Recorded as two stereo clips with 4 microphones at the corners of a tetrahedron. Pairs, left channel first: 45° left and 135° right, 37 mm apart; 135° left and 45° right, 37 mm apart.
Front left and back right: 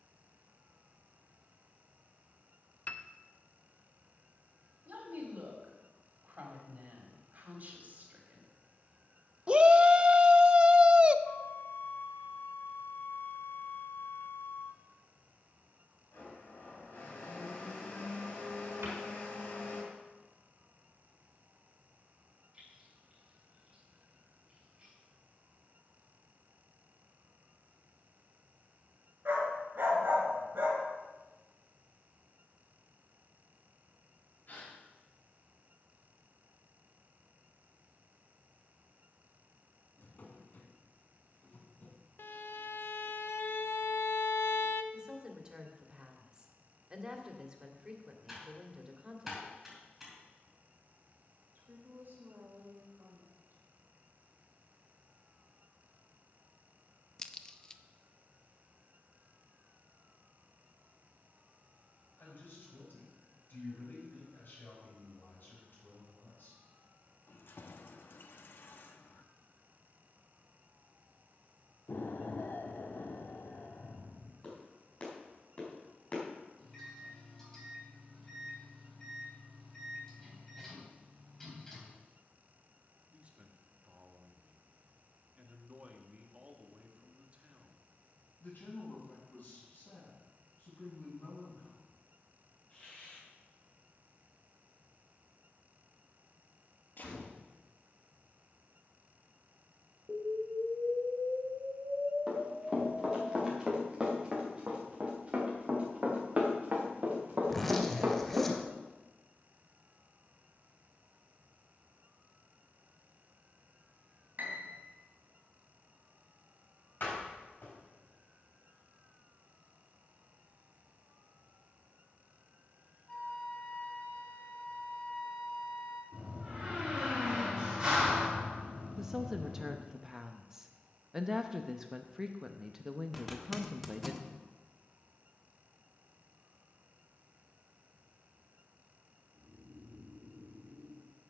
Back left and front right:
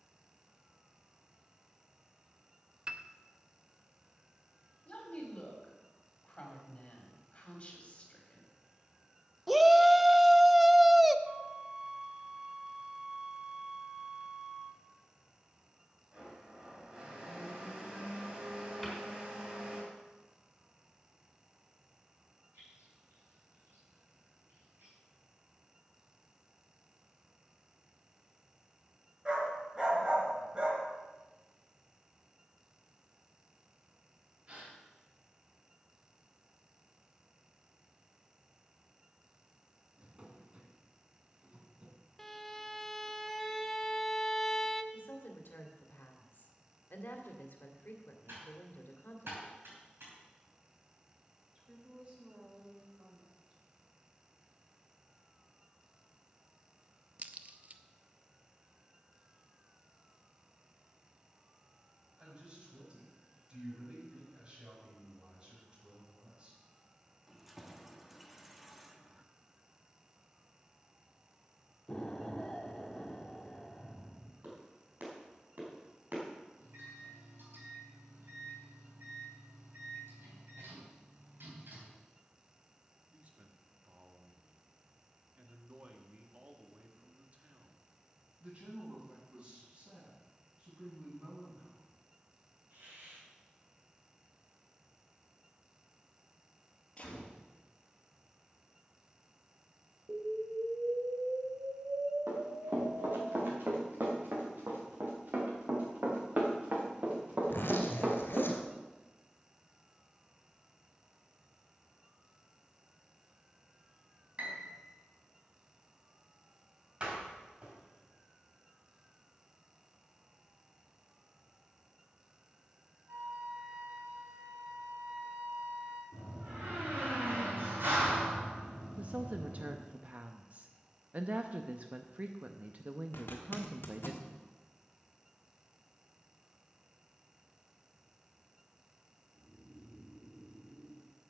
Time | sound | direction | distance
2.9 | a piano | 10° left | 0.6 m
4.8 | a woman speaking | 165° right | 2.5 m
9.5 | a shout | 130° right | 0.5 m
11.2 | a flute | 25° left | 0.7 m
16.1 | a blender | 20° left | 6 m
18.8 | a cupboard door | 130° right | 4.5 m
22.5 | keys jangling | 65° right | 6.5 m
29.2 | a dog barking | 105° right | 4.5 m
34.5 | a gasp | 15° left | 5 m
40.0 | a drawer | 15° left | 1.7 m
42.2 | a violin | 55° left | 0.7 m
44.9 | a woman speaking | 160° left | 1.8 m
48.3 | typing on a keyboard | 50° right | 6 m
51.5 | a woman speaking | 105° right | 3.5 m
57.2 | a crack | 20° right | 0.7 m
62.2 | a man speaking | 20° left | 6 m
67.3 | keys jangling | 40° left | 1.0 m
71.9 | an explosion | 65° left | 1.3 m
74.4 | a clap | 10° right | 4 m
76.6 | a microwave | 30° right | 3.5 m
83.1 | a man speaking | 85° right | 1.6 m
88.4 | a man speaking | 10° left | 6 m
92.7 | a hiss | 15° right | 5 m
97.0 | a gunshot | 75° left | 4 m
100.1 | an explosion | 40° right | 4 m
102.3 | running footsteps | 50° right | 4.5 m
107.4 | a zipper | 130° left | 2 m
114.4 | a piano | 95° right | 2.5 m
117.0 | a door slam | 15° left | 4 m
123.1 | a flute | 25° right | 3.5 m
126.1 | a door slam | 65° right | 6 m
129.0 | a woman speaking | 65° right | 0.6 m
133.1 | a zipper | 135° left | 1.3 m
139.3 | snoring | 115° right | 1.3 m